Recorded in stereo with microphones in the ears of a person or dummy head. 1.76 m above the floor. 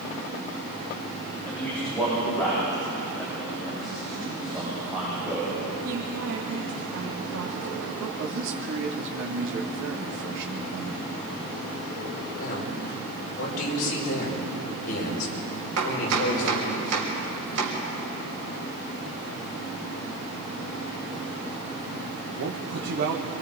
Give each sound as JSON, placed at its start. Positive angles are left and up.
{"t": 1.4, "sound": "a man speaking", "side_deg": 15, "distance_m": 7.5}
{"t": 5.8, "sound": "a woman speaking", "side_deg": -70, "distance_m": 3.0}
{"t": 8.2, "sound": "a man speaking", "side_deg": -65, "distance_m": 3.5}
{"t": 12.4, "sound": "a man speaking", "side_deg": 45, "distance_m": 6.5}
{"t": 15.8, "sound": "chopping", "side_deg": -65, "distance_m": 5.5}
{"t": 22.3, "sound": "a man speaking", "side_deg": -55, "distance_m": 1.6}